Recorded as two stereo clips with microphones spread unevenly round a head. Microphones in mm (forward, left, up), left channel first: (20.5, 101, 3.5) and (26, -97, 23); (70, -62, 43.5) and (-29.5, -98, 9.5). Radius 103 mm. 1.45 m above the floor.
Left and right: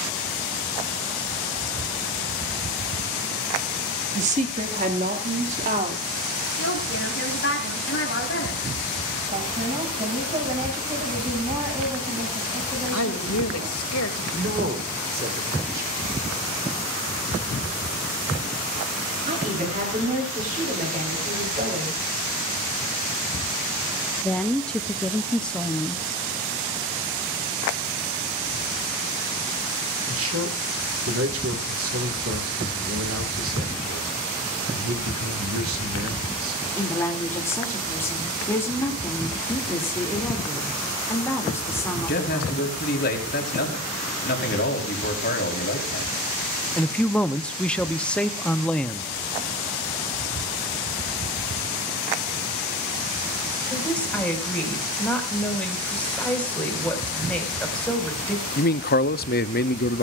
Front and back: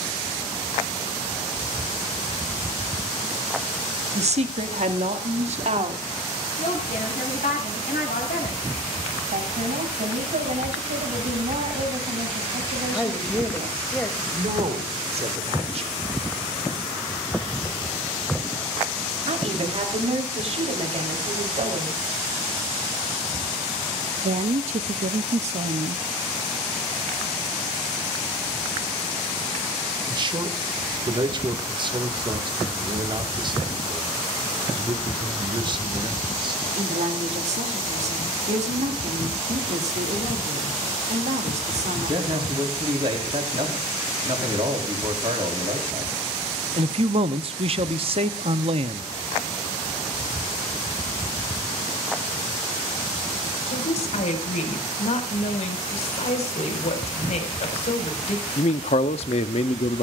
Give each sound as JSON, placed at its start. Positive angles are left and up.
{"t": 4.2, "sound": "a woman speaking", "azimuth_deg": -145, "distance_m": 1.8}
{"t": 6.6, "sound": "a woman speaking", "azimuth_deg": 60, "distance_m": 5.0}
{"t": 9.3, "sound": "a woman speaking", "azimuth_deg": -150, "distance_m": 7.5}
{"t": 12.9, "sound": "a woman speaking", "azimuth_deg": 105, "distance_m": 3.0}
{"t": 14.3, "sound": "a woman speaking", "azimuth_deg": -135, "distance_m": 3.5}
{"t": 19.3, "sound": "a woman speaking", "azimuth_deg": -145, "distance_m": 4.0}
{"t": 24.2, "sound": "a woman speaking", "azimuth_deg": 175, "distance_m": 0.6}
{"t": 30.1, "sound": "a man speaking", "azimuth_deg": -115, "distance_m": 1.9}
{"t": 36.7, "sound": "a woman speaking", "azimuth_deg": 170, "distance_m": 2.5}
{"t": 42.1, "sound": "a man speaking", "azimuth_deg": 140, "distance_m": 4.0}
{"t": 46.8, "sound": "a man speaking", "azimuth_deg": 175, "distance_m": 0.7}
{"t": 53.7, "sound": "a woman speaking", "azimuth_deg": 10, "distance_m": 5.5}
{"t": 58.6, "sound": "a man speaking", "azimuth_deg": 65, "distance_m": 0.6}